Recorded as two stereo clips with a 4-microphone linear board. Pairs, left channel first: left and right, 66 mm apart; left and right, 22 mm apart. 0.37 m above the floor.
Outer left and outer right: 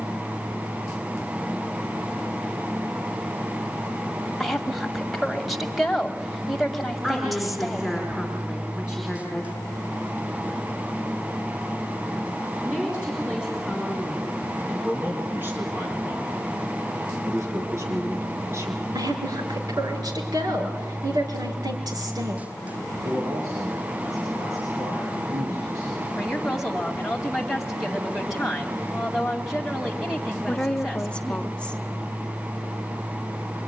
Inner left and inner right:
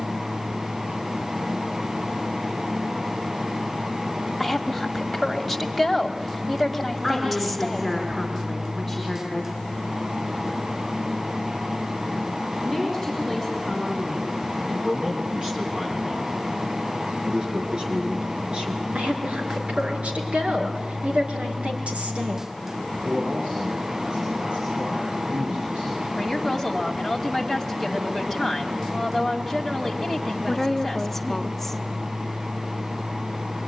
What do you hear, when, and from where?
4.4 s a woman speaking: centre (ahead or behind), 2.5 m
7.0 s a woman speaking: 5° right (ahead or behind), 4.5 m
12.6 s a woman speaking: 5° right (ahead or behind), 5 m
14.8 s a man speaking: 30° right (ahead or behind), 5.5 m
17.2 s a man speaking: 45° right (ahead or behind), 4.5 m
18.9 s a woman speaking: 75° right (ahead or behind), 5.5 m
23.0 s a man speaking: 55° right (ahead or behind), 8.5 m
26.2 s a woman speaking: centre (ahead or behind), 2.5 m
30.5 s a woman speaking: 15° left (ahead or behind), 1.1 m